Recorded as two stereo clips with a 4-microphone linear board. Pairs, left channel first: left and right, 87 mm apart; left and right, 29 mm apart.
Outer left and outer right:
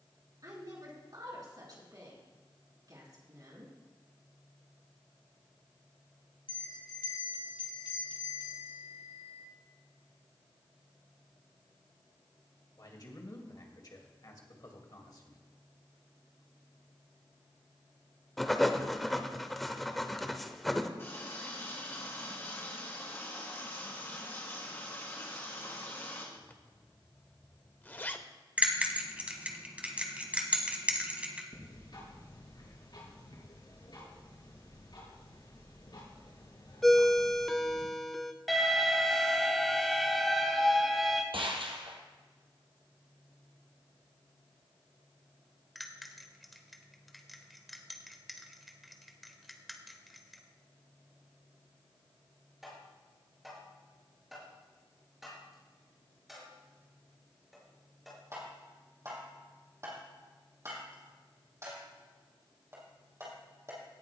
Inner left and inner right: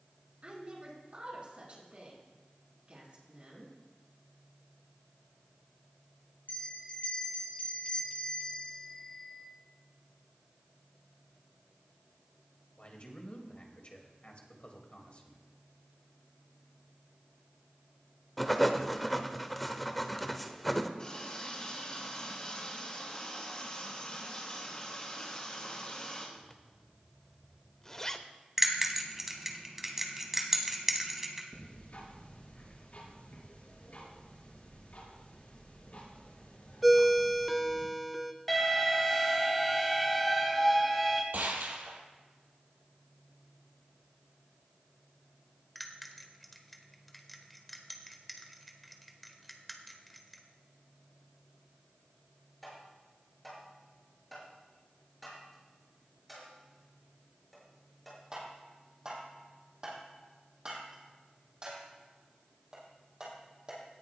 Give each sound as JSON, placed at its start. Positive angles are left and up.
{"t": 0.4, "sound": "a woman speaking", "side_deg": -50, "distance_m": 3.5}
{"t": 6.5, "sound": "a bell", "side_deg": 65, "distance_m": 2.0}
{"t": 12.8, "sound": "a man speaking", "side_deg": 50, "distance_m": 1.8}
{"t": 18.4, "sound": "writing", "side_deg": 0, "distance_m": 0.7}
{"t": 21.0, "sound": "a running tap", "side_deg": 30, "distance_m": 3.0}
{"t": 26.4, "sound": "a zipper", "side_deg": 20, "distance_m": 0.6}
{"t": 28.6, "sound": "a bell", "side_deg": -15, "distance_m": 1.5}
{"t": 31.5, "sound": "ticking", "side_deg": 65, "distance_m": 4.5}
{"t": 36.8, "sound": "a ringtone", "side_deg": 0, "distance_m": 0.7}
{"t": 38.5, "sound": "an alarm", "side_deg": 0, "distance_m": 1.4}
{"t": 41.3, "sound": "a gunshot", "side_deg": -80, "distance_m": 1.6}
{"t": 45.8, "sound": "a bell", "side_deg": 0, "distance_m": 1.1}
{"t": 52.6, "sound": "tapping", "side_deg": 0, "distance_m": 5.0}
{"t": 58.3, "sound": "tapping", "side_deg": -30, "distance_m": 4.0}